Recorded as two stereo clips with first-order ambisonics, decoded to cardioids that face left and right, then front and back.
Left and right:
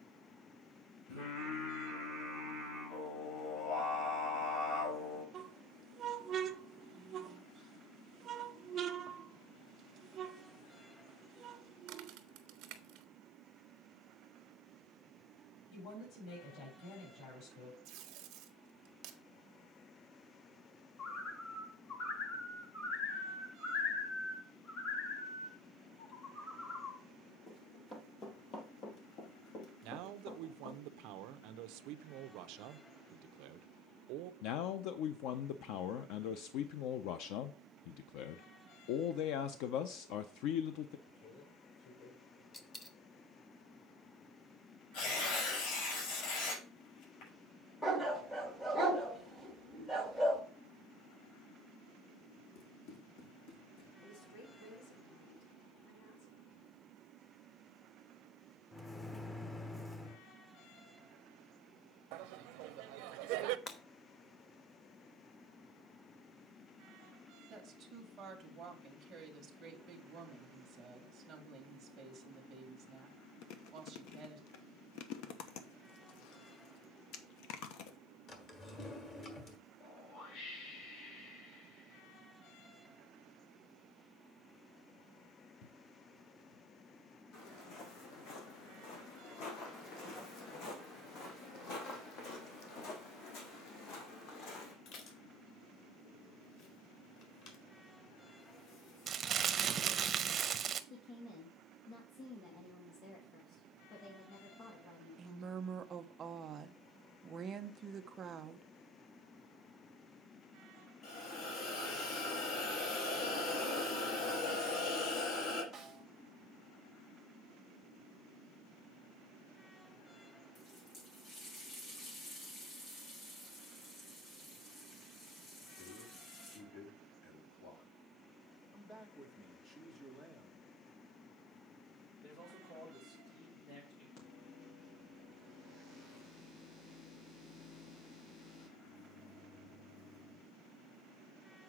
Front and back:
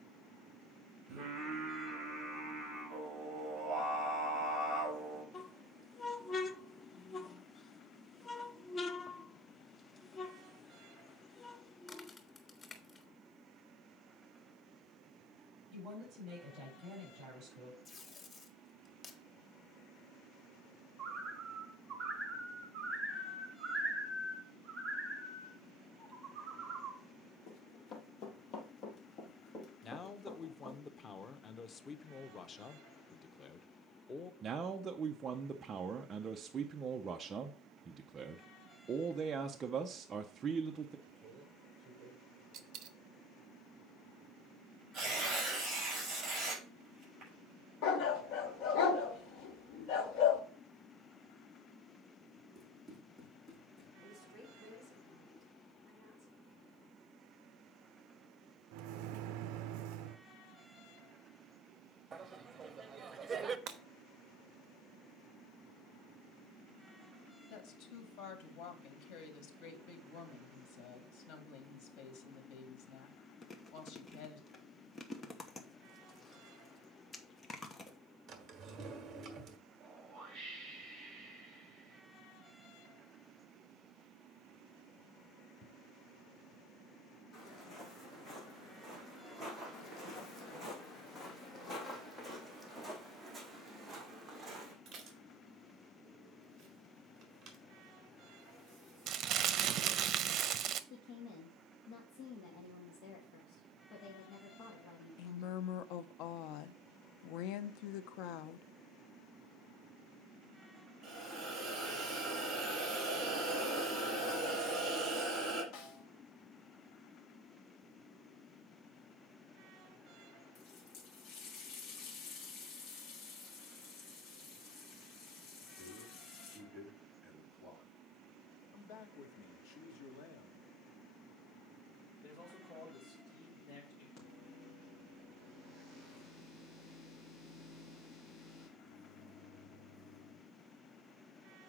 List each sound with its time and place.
1.1 s singing: 120° left, 4 m
5.3 s a squeak: 55° right, 0.6 m
11.9 s a crack: 75° right, 1.6 m
15.7 s a woman speaking: 120° left, 5 m
17.9 s tape being pulled: 65° right, 1.2 m
21.0 s a bird: 105° left, 2 m
27.5 s running footsteps: 25° left, 2.5 m; by 30.8 s 85° left, 2.5 m
29.8 s a man speaking: 65° right, 0.7 m
34.4 s a man speaking: 110° left, 0.5 m
41.1 s a man speaking: 130° left, 5.5 m
42.5 s a dropped coin: 155° left, 0.8 m
44.9 s tearing paper: 110° left, 6 m
47.8 s a dog barking: 10° left, 1.8 m
52.5 s running footsteps: 85° left, 3 m; by 53.9 s 70° left, 4 m
54.0 s a woman speaking: 80° left, 4.5 m
58.7 s a microwave: 170° left, 0.5 m
62.1 s laughter: 110° right, 0.6 m
63.7 s breaking glass: 140° left, 1.0 m
67.5 s a woman speaking: 20° right, 1.7 m
73.4 s chewing: 75° left, 1.0 m
78.3 s a drawer: 140° left, 1.2 m
79.8 s a whoosh: 115° left, 5.5 m
85.6 s footsteps: 90° left, 2 m; by 86.6 s 115° left, 2.5 m
87.3 s footsteps: 65° left, 3.5 m; by 90.7 s 110° left, 4 m
89.7 s footsteps: 40° left, 2.5 m; by 94.8 s 110° left, 3 m
94.8 s dishes clattering: 120° left, 2 m
99.1 s crumpling: 145° right, 0.6 m
100.9 s a woman speaking: 35° left, 1.8 m
105.2 s a woman speaking: 25° right, 0.7 m
111.0 s a hiss: 120° left, 5 m
115.7 s a snare drum: 5° right, 1.9 m
120.5 s a running tap: 35° left, 2 m
125.6 s a man speaking: 80° left, 4 m
128.7 s a man speaking: 15° left, 2.0 m
132.2 s a man speaking: 40° left, 2.5 m
134.2 s a microwave: 55° left, 3 m
138.8 s a microwave: 45° left, 2 m